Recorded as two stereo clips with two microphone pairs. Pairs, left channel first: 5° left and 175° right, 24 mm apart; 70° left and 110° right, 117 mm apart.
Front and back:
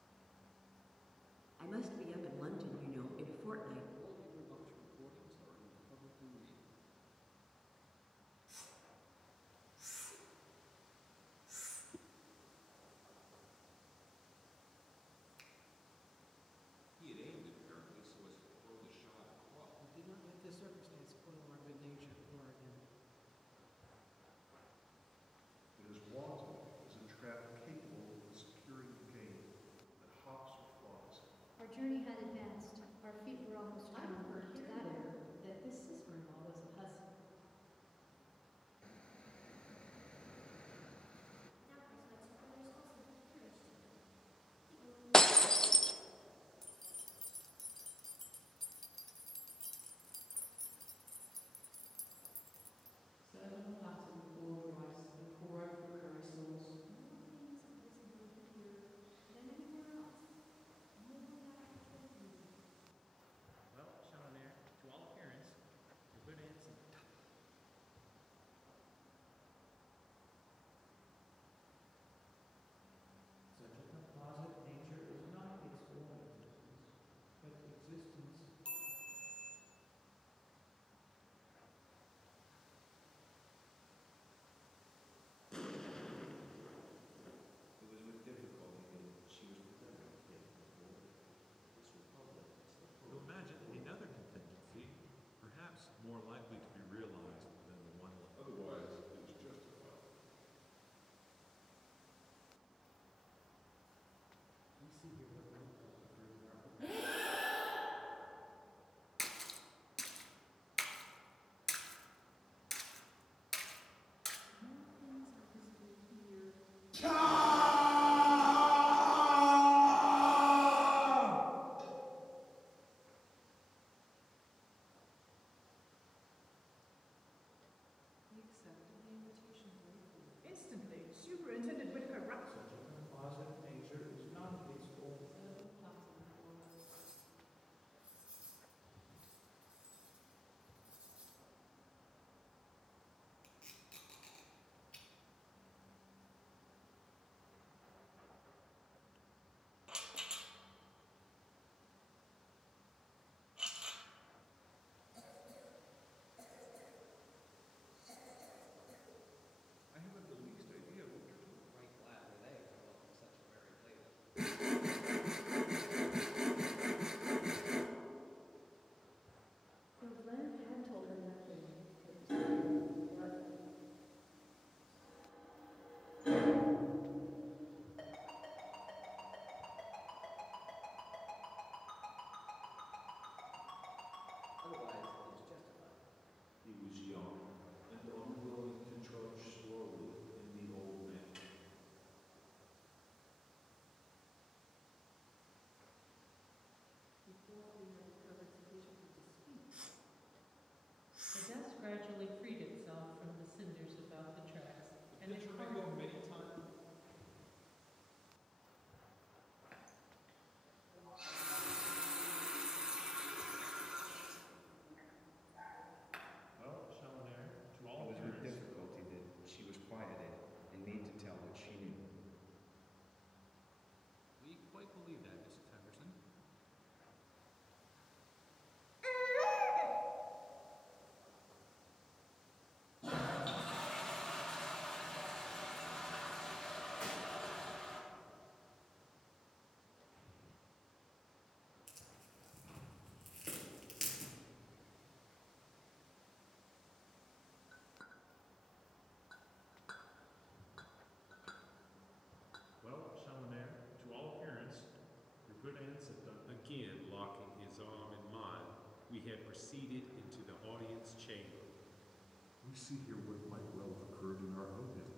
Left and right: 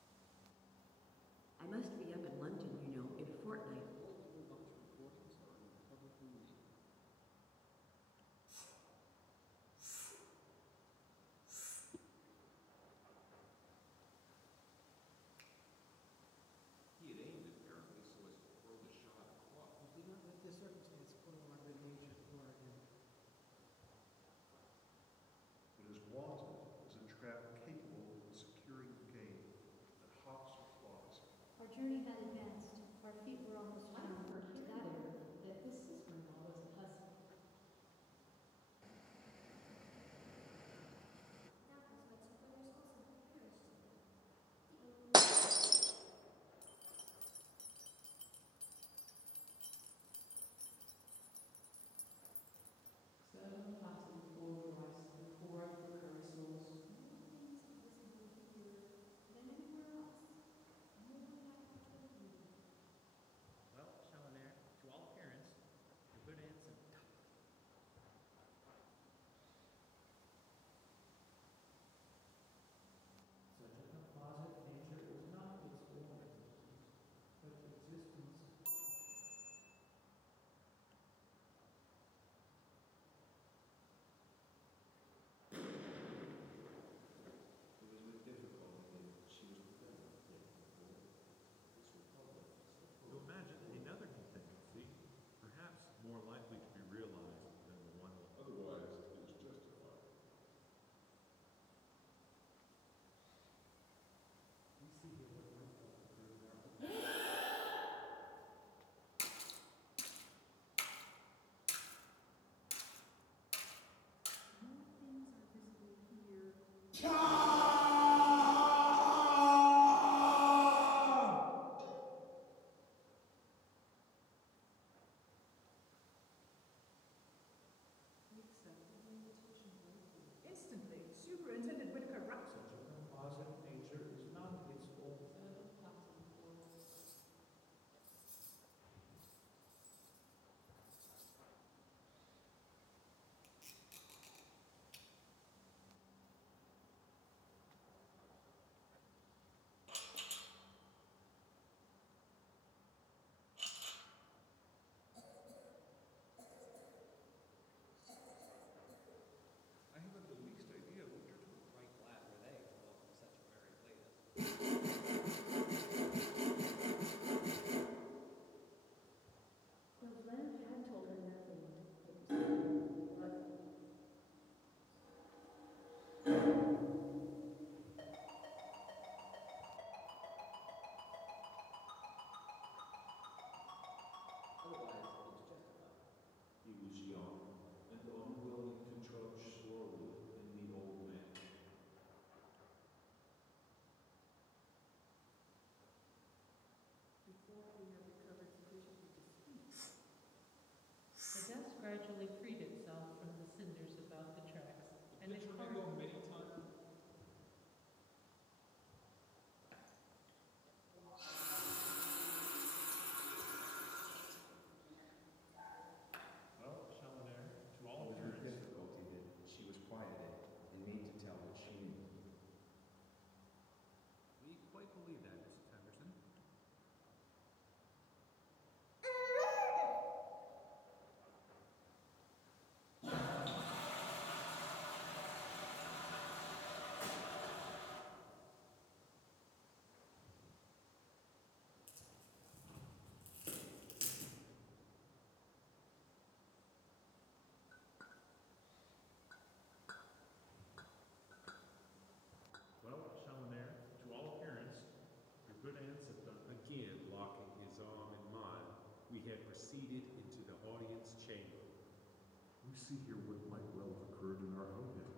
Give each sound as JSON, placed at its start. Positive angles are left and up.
{"t": 1.6, "sound": "a woman speaking", "azimuth_deg": 180, "distance_m": 1.4}
{"t": 4.0, "sound": "a man speaking", "azimuth_deg": 90, "distance_m": 1.9}
{"t": 8.5, "sound": "a whoosh", "azimuth_deg": 80, "distance_m": 2.5}
{"t": 11.9, "sound": "a whoosh", "azimuth_deg": 150, "distance_m": 0.6}
{"t": 15.4, "sound": "a finger snap", "azimuth_deg": -50, "distance_m": 1.5}
{"t": 17.0, "sound": "a man speaking", "azimuth_deg": 20, "distance_m": 1.6}
{"t": 19.8, "sound": "a man speaking", "azimuth_deg": 75, "distance_m": 1.4}
{"t": 25.8, "sound": "a man speaking", "azimuth_deg": 165, "distance_m": 2.5}
{"t": 31.6, "sound": "a woman speaking", "azimuth_deg": 75, "distance_m": 2.5}
{"t": 33.9, "sound": "a woman speaking", "azimuth_deg": -85, "distance_m": 3.5}
{"t": 38.8, "sound": "a squeak", "azimuth_deg": -10, "distance_m": 0.6}
{"t": 41.6, "sound": "a woman speaking", "azimuth_deg": -60, "distance_m": 2.5}
{"t": 45.1, "sound": "breaking glass", "azimuth_deg": -60, "distance_m": 0.5}
{"t": 46.6, "sound": "keys jangling", "azimuth_deg": 5, "distance_m": 0.7}
{"t": 53.2, "sound": "a woman speaking", "azimuth_deg": 20, "distance_m": 3.5}
{"t": 56.9, "sound": "a woman speaking", "azimuth_deg": 50, "distance_m": 3.5}
{"t": 63.7, "sound": "a man speaking", "azimuth_deg": 175, "distance_m": 1.5}
{"t": 66.9, "sound": "whispering", "azimuth_deg": -135, "distance_m": 1.2}
{"t": 73.5, "sound": "a man speaking", "azimuth_deg": -55, "distance_m": 3.0}
{"t": 78.7, "sound": "a chime", "azimuth_deg": -10, "distance_m": 2.5}
{"t": 85.5, "sound": "an explosion", "azimuth_deg": -35, "distance_m": 0.8}
{"t": 87.8, "sound": "a man speaking", "azimuth_deg": -110, "distance_m": 3.0}
{"t": 89.7, "sound": "a man speaking", "azimuth_deg": -90, "distance_m": 3.5}
{"t": 93.1, "sound": "a man speaking", "azimuth_deg": -60, "distance_m": 1.1}
{"t": 98.4, "sound": "a man speaking", "azimuth_deg": -110, "distance_m": 3.0}
{"t": 104.8, "sound": "a man speaking", "azimuth_deg": 120, "distance_m": 2.0}
{"t": 106.8, "sound": "breathing", "azimuth_deg": 90, "distance_m": 2.5}
{"t": 109.2, "sound": "a splash", "azimuth_deg": 75, "distance_m": 1.0}
{"t": 114.5, "sound": "a woman speaking", "azimuth_deg": 145, "distance_m": 1.6}
{"t": 116.9, "sound": "a scream", "azimuth_deg": 65, "distance_m": 4.5}
{"t": 121.8, "sound": "a cowbell", "azimuth_deg": -100, "distance_m": 4.0}
{"t": 128.3, "sound": "a woman speaking", "azimuth_deg": -95, "distance_m": 1.9}
{"t": 130.4, "sound": "a woman speaking", "azimuth_deg": -170, "distance_m": 1.9}
{"t": 132.5, "sound": "a man speaking", "azimuth_deg": -15, "distance_m": 4.5}
{"t": 135.2, "sound": "a woman speaking", "azimuth_deg": -30, "distance_m": 4.5}
{"t": 136.6, "sound": "cutlery clinking", "azimuth_deg": 165, "distance_m": 2.5}
{"t": 143.4, "sound": "tape being pulled", "azimuth_deg": -20, "distance_m": 2.5}
{"t": 149.9, "sound": "a rattle", "azimuth_deg": -125, "distance_m": 0.7}
{"t": 155.1, "sound": "a cough", "azimuth_deg": -105, "distance_m": 3.0}
{"t": 159.9, "sound": "a man speaking", "azimuth_deg": 155, "distance_m": 2.0}
{"t": 161.7, "sound": "a man speaking", "azimuth_deg": -20, "distance_m": 2.0}
{"t": 164.4, "sound": "sawing", "azimuth_deg": -120, "distance_m": 0.7}
{"t": 170.0, "sound": "a woman speaking", "azimuth_deg": 55, "distance_m": 5.0}
{"t": 172.3, "sound": "hammering", "azimuth_deg": -35, "distance_m": 4.0}
{"t": 178.0, "sound": "a ringtone", "azimuth_deg": 60, "distance_m": 4.0}
{"t": 184.6, "sound": "a man speaking", "azimuth_deg": -95, "distance_m": 3.5}
{"t": 186.6, "sound": "a man speaking", "azimuth_deg": 65, "distance_m": 3.5}
{"t": 191.3, "sound": "a snare drum", "azimuth_deg": 125, "distance_m": 3.5}
{"t": 197.3, "sound": "a woman speaking", "azimuth_deg": 5, "distance_m": 1.4}
{"t": 199.7, "sound": "a whoosh", "azimuth_deg": -175, "distance_m": 0.5}
{"t": 201.3, "sound": "a woman speaking", "azimuth_deg": 175, "distance_m": 2.5}
{"t": 205.1, "sound": "a man speaking", "azimuth_deg": 85, "distance_m": 3.5}
{"t": 206.6, "sound": "a whoosh", "azimuth_deg": 180, "distance_m": 1.0}
{"t": 209.7, "sound": "a running tap", "azimuth_deg": -135, "distance_m": 1.7}
{"t": 216.6, "sound": "a man speaking", "azimuth_deg": 145, "distance_m": 3.0}
{"t": 218.0, "sound": "a man speaking", "azimuth_deg": 115, "distance_m": 2.0}
{"t": 224.4, "sound": "a man speaking", "azimuth_deg": 65, "distance_m": 1.0}
{"t": 229.0, "sound": "a baby crying", "azimuth_deg": 25, "distance_m": 1.1}
{"t": 233.0, "sound": "a toilet flushing", "azimuth_deg": 50, "distance_m": 2.5}
{"t": 237.0, "sound": "a gunshot", "azimuth_deg": 5, "distance_m": 4.5}
{"t": 241.9, "sound": "tearing paper", "azimuth_deg": -75, "distance_m": 3.0}
{"t": 247.7, "sound": "a clink", "azimuth_deg": 30, "distance_m": 0.9}
{"t": 252.8, "sound": "a man speaking", "azimuth_deg": 135, "distance_m": 1.6}
{"t": 256.5, "sound": "a man speaking", "azimuth_deg": -70, "distance_m": 1.3}
{"t": 262.6, "sound": "a man speaking", "azimuth_deg": -65, "distance_m": 1.7}